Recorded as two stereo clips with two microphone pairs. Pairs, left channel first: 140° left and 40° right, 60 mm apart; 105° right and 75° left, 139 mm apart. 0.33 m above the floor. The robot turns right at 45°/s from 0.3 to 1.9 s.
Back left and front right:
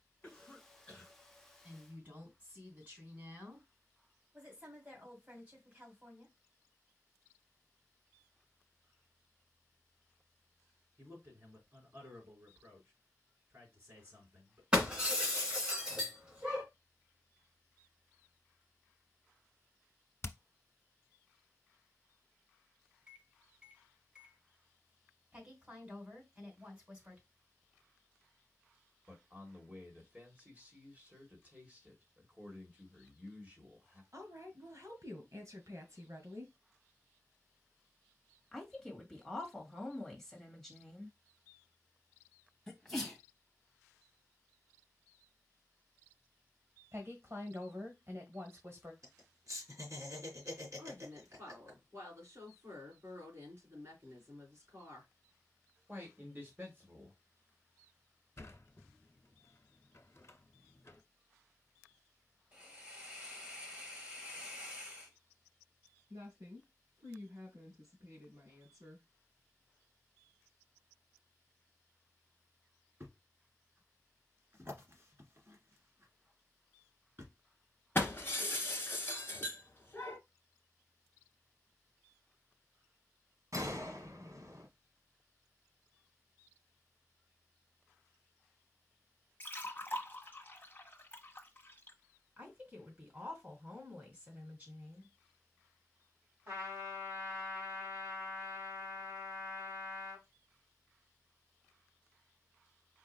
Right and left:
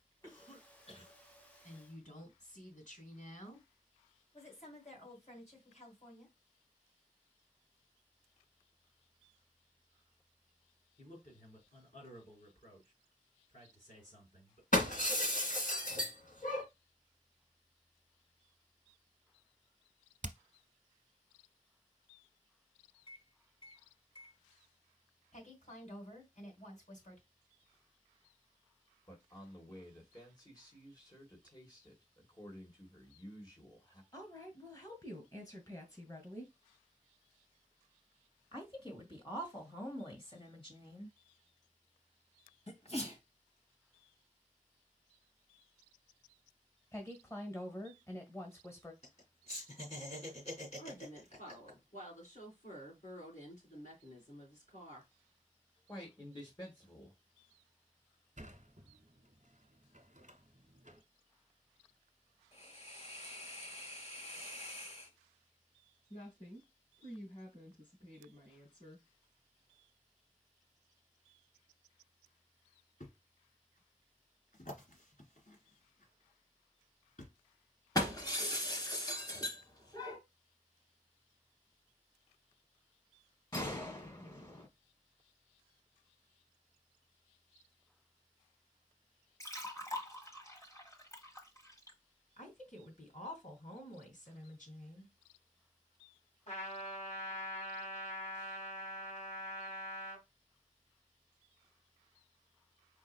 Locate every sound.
0.2 s a cough: 170° right, 3.5 m; by 1.1 s 130° right, 3.5 m
1.6 s a woman speaking: 110° right, 3.5 m; by 3.7 s 95° right, 3.5 m
4.3 s a woman speaking: 105° right, 2.5 m
11.0 s a man speaking: 90° right, 3.5 m
14.7 s breaking glass: 110° right, 2 m
20.2 s hammering: 100° left, 0.8 m
23.1 s a microwave: 105° right, 0.8 m
25.3 s a woman speaking: 105° right, 2.5 m
29.1 s a man speaking: 85° right, 1.6 m
34.1 s a woman speaking: 45° right, 1.8 m
38.5 s a woman speaking: 140° right, 2 m
42.7 s a sneeze: 140° right, 1.7 m
46.9 s a woman speaking: 45° right, 1.3 m
49.0 s laughter: 70° right, 3.5 m
50.8 s a woman speaking: 85° right, 3 m
55.9 s a man speaking: 75° right, 1.6 m
58.4 s a sliding door: 95° left, 0.8 m
62.5 s a hiss: 105° right, 1.2 m
66.1 s a woman speaking: 60° right, 3 m
73.0 s a thud: 90° right, 1.6 m
78.0 s breaking glass: 170° right, 1.5 m
83.5 s a gunshot: 50° right, 1.6 m
89.4 s a splash: 170° right, 1.1 m
92.4 s a woman speaking: 100° right, 3 m
96.5 s a trumpet: 85° right, 2.5 m